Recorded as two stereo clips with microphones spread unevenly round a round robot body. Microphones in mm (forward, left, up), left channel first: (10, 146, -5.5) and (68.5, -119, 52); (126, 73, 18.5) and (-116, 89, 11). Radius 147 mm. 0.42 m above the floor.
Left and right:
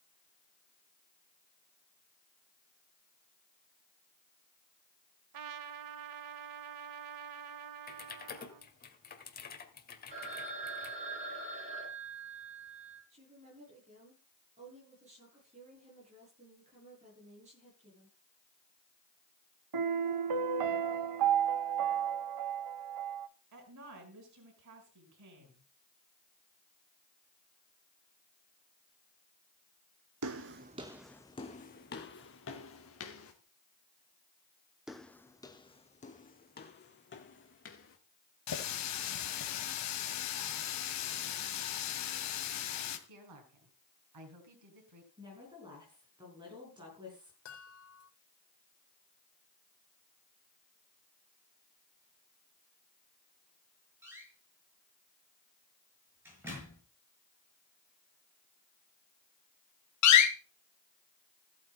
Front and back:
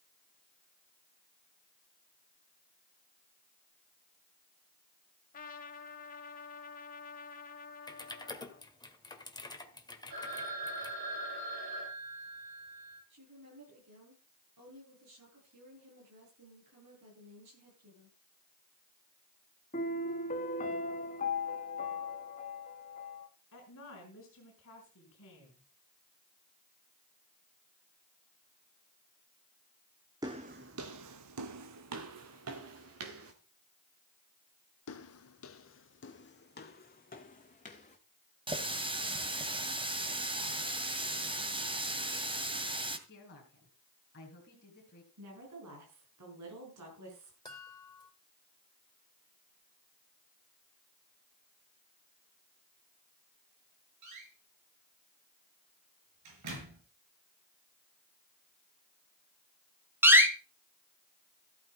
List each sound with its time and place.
5.3 s a trumpet: 65° right, 1.1 m
7.9 s typing on a keyboard: 65° left, 2 m
10.1 s a phone ringing: 145° right, 6.5 m
13.1 s a woman speaking: 145° right, 9 m
19.7 s a piano: 70° right, 0.7 m
23.5 s a woman speaking: 50° right, 4.5 m
30.2 s footsteps: 105° right, 1.1 m; by 33.3 s 145° left, 3 m
34.9 s footsteps: 10° left, 1.4 m; by 38.0 s 60° left, 2.5 m
38.5 s a running tap: 110° left, 2 m
43.1 s a woman speaking: 60° right, 4.5 m
45.2 s a woman speaking: 155° right, 5.5 m
47.5 s a chime: 70° left, 3.5 m
54.0 s a door slam: 160° right, 6 m
60.0 s a door slam: 95° left, 2 m